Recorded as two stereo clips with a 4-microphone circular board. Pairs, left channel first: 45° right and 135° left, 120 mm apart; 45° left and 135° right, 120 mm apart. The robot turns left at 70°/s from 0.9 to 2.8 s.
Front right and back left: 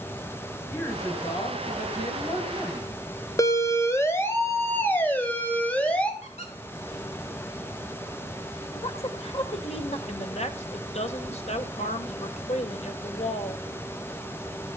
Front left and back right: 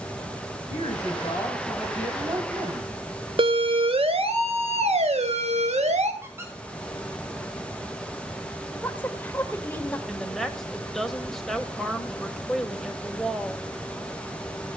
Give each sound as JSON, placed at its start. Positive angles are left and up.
{"t": 0.7, "sound": "a woman speaking", "azimuth_deg": 20, "distance_m": 4.0}
{"t": 3.4, "sound": "a siren", "azimuth_deg": -105, "distance_m": 2.5}
{"t": 6.2, "sound": "a squeak", "azimuth_deg": -65, "distance_m": 3.5}
{"t": 8.8, "sound": "a woman speaking", "azimuth_deg": -30, "distance_m": 1.4}
{"t": 10.1, "sound": "a woman speaking", "azimuth_deg": -45, "distance_m": 2.5}